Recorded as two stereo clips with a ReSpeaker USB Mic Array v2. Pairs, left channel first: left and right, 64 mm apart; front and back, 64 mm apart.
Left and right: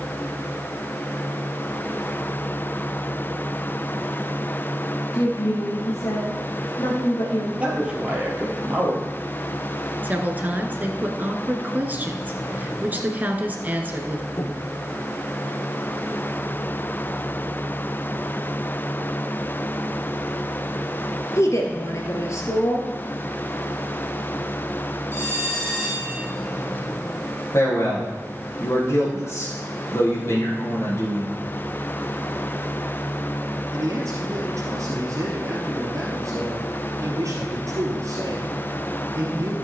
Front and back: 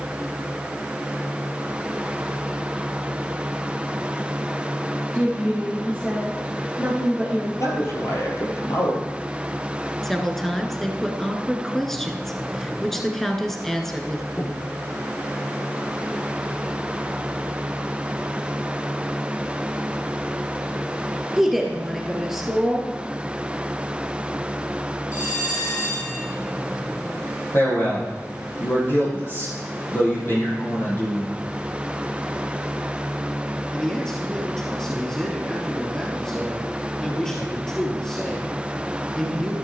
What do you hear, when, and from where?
5.1 s a woman speaking: 70° left, 3.5 m
7.6 s a man speaking: 25° right, 3.5 m
10.0 s a woman speaking: 80° right, 1.3 m
14.4 s breathing: 60° left, 3 m
21.4 s a woman speaking: 95° left, 2.5 m
25.1 s a bell: 40° left, 3.5 m
27.5 s a man speaking: 50° left, 5 m
33.7 s a man speaking: 80° right, 2.5 m